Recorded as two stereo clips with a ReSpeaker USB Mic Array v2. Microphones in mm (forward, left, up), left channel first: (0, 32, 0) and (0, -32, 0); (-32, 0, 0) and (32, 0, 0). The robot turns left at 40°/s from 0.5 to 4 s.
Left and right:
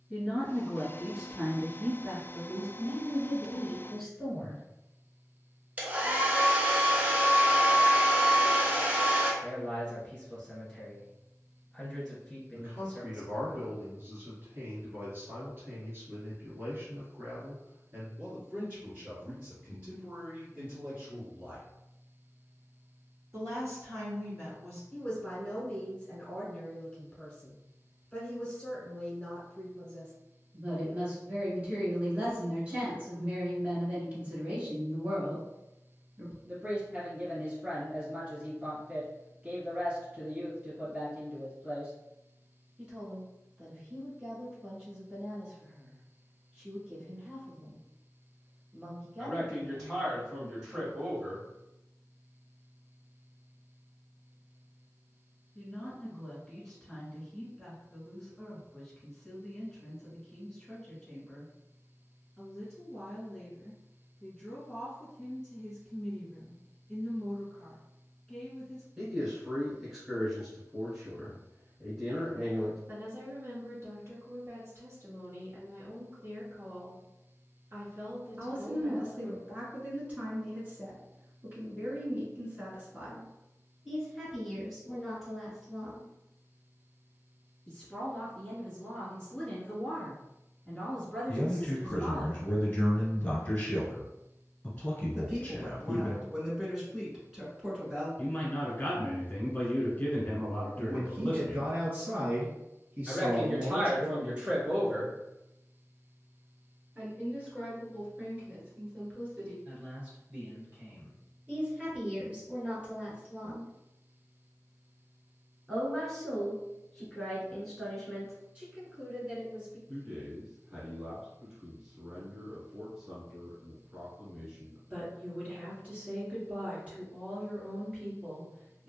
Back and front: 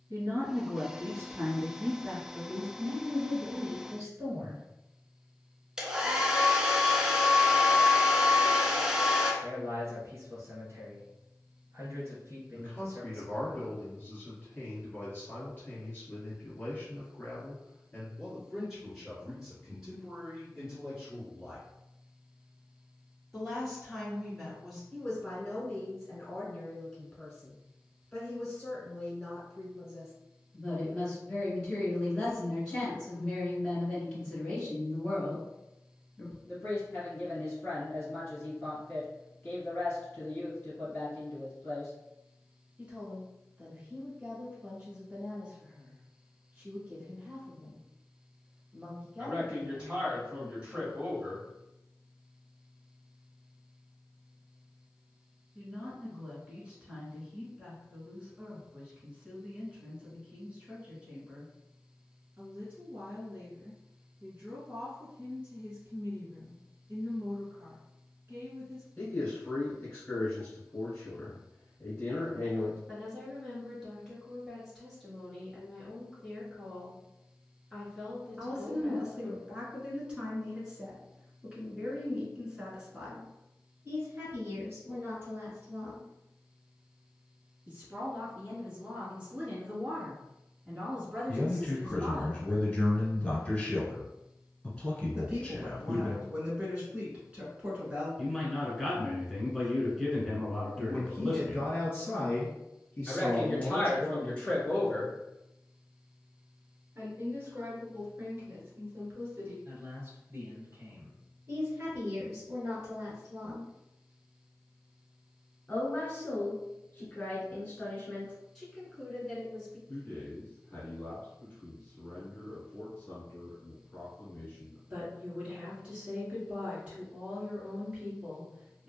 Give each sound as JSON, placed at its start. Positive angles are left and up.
{"t": 0.1, "sound": "a woman speaking", "azimuth_deg": 15, "distance_m": 1.8}
{"t": 2.8, "sound": "a woman speaking", "azimuth_deg": 50, "distance_m": 1.7}
{"t": 5.8, "sound": "a hair dryer", "azimuth_deg": -70, "distance_m": 0.6}
{"t": 9.4, "sound": "a man speaking", "azimuth_deg": 10, "distance_m": 1.7}
{"t": 12.5, "sound": "a man speaking", "azimuth_deg": -130, "distance_m": 1.9}
{"t": 18.2, "sound": "a man speaking", "azimuth_deg": -75, "distance_m": 1.8}
{"t": 23.3, "sound": "a woman speaking", "azimuth_deg": -95, "distance_m": 1.9}
{"t": 24.9, "sound": "a woman speaking", "azimuth_deg": 130, "distance_m": 1.2}
{"t": 30.5, "sound": "a woman speaking", "azimuth_deg": -115, "distance_m": 1.7}
{"t": 36.5, "sound": "a man speaking", "azimuth_deg": -140, "distance_m": 1.5}
{"t": 42.8, "sound": "a woman speaking", "azimuth_deg": -35, "distance_m": 1.2}
{"t": 49.2, "sound": "a man speaking", "azimuth_deg": -15, "distance_m": 1.6}
{"t": 55.5, "sound": "a woman speaking", "azimuth_deg": 10, "distance_m": 1.3}
{"t": 62.4, "sound": "a woman speaking", "azimuth_deg": 15, "distance_m": 1.2}
{"t": 69.0, "sound": "a man speaking", "azimuth_deg": -145, "distance_m": 1.3}
{"t": 72.9, "sound": "a woman speaking", "azimuth_deg": -90, "distance_m": 1.8}
{"t": 78.4, "sound": "a woman speaking", "azimuth_deg": -65, "distance_m": 1.2}
{"t": 83.8, "sound": "a woman speaking", "azimuth_deg": 0, "distance_m": 1.3}
{"t": 87.7, "sound": "a woman speaking", "azimuth_deg": 30, "distance_m": 1.7}
{"t": 91.3, "sound": "a man speaking", "azimuth_deg": 135, "distance_m": 1.2}
{"t": 95.2, "sound": "a woman speaking", "azimuth_deg": -20, "distance_m": 1.1}
{"t": 98.2, "sound": "a man speaking", "azimuth_deg": 90, "distance_m": 1.1}
{"t": 100.8, "sound": "a man speaking", "azimuth_deg": -135, "distance_m": 1.7}
{"t": 103.1, "sound": "a man speaking", "azimuth_deg": -140, "distance_m": 1.8}
{"t": 107.0, "sound": "a woman speaking", "azimuth_deg": -30, "distance_m": 1.6}
{"t": 109.7, "sound": "a man speaking", "azimuth_deg": -30, "distance_m": 1.6}
{"t": 111.5, "sound": "a woman speaking", "azimuth_deg": -30, "distance_m": 1.5}
{"t": 115.7, "sound": "a woman speaking", "azimuth_deg": 175, "distance_m": 1.4}
{"t": 118.5, "sound": "a woman speaking", "azimuth_deg": -105, "distance_m": 1.3}
{"t": 119.9, "sound": "a man speaking", "azimuth_deg": -165, "distance_m": 1.3}
{"t": 124.9, "sound": "a woman speaking", "azimuth_deg": -55, "distance_m": 1.7}